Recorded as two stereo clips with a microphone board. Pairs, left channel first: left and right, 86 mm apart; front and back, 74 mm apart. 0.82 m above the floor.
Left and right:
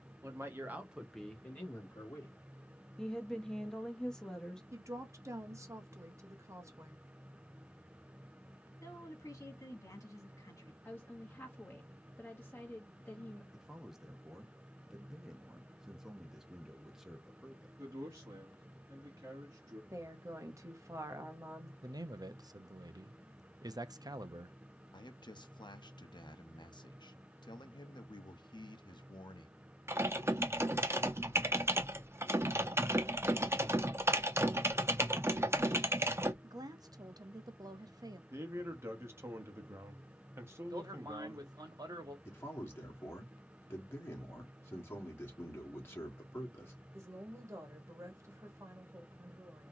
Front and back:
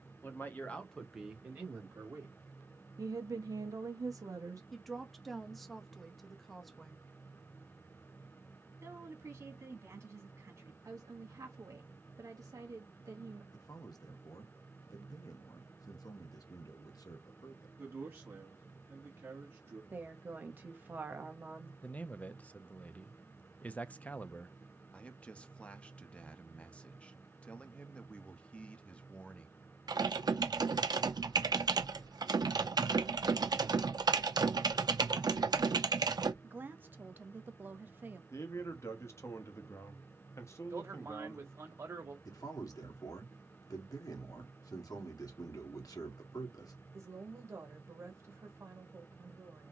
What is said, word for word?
What might your output be in England per week? He had been handling his letters. He dropped down softly to the causeway. No one would appreciate the advantages of country. I was only half awake, but I decided that he... It follows, therefore, that they had one, since only this window would serve a purpose. The door slammed, and the carriage drew. They are going too far, Armand. The name of it, said the lady, is Excalibur. I have just flashed to Dad a message, telling him that we will heed his warning. A glance told him that the blow had failed. The aviator dug his toe into the ground, and still filled her mind with unutterable... It follows, therefore, that Barrymore, since only this window would serve the purpose... His lonely daughter, bereft of her final hope and glory.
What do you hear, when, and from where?
0.2 s a man speaking: 45° right, 1.3 m; by 2.4 s 135° left, 1.7 m
3.0 s a woman speaking: 170° left, 0.9 m
4.7 s a woman speaking: 85° right, 0.9 m
8.8 s a woman speaking: 135° left, 2.0 m
10.8 s a woman speaking: 150° left, 1.0 m
13.5 s a man speaking: 5° right, 0.8 m
17.8 s a man speaking: 135° right, 1.2 m
19.9 s a woman speaking: 125° right, 0.9 m
21.8 s a man speaking: 65° right, 0.5 m
24.9 s a man speaking: 70° left, 0.8 m
29.9 s typing on a keyboard: 150° right, 0.6 m
36.4 s a woman speaking: 120° right, 0.7 m
38.3 s a man speaking: 40° right, 1.2 m
40.7 s a man speaking: 130° right, 1.4 m
42.2 s a man speaking: 30° left, 1.6 m
46.9 s a woman speaking: 140° right, 1.7 m